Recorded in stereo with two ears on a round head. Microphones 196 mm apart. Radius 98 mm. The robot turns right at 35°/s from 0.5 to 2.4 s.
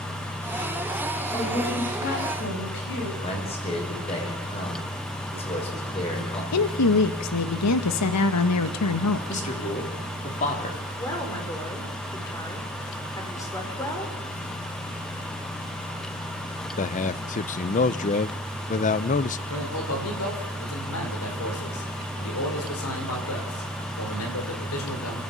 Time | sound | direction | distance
1.3 | a woman speaking | 20° left | 6 m
3.2 | a man speaking | 30° left (ahead or behind) | 5.5 m
6.5 | a woman speaking | 85° left | 1.0 m
9.3 | a man speaking | 35° left (ahead or behind) | 3.5 m
11.0 | a woman speaking | 15° left (ahead or behind) | 5 m
16.8 | a man speaking | 35° left (ahead or behind) | 0.6 m
19.5 | a man speaking | 70° left (ahead or behind) | 4.5 m